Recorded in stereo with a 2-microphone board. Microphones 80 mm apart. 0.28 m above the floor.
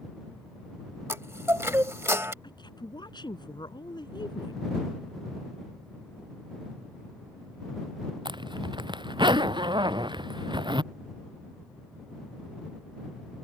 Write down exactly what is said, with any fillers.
I kept watching for her all the evening.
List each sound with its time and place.
1.1 s a chime: 35° right (ahead or behind)
2.4 s a woman speaking: 70° left (ahead or behind)
8.2 s a zipper: 75° right (ahead or behind)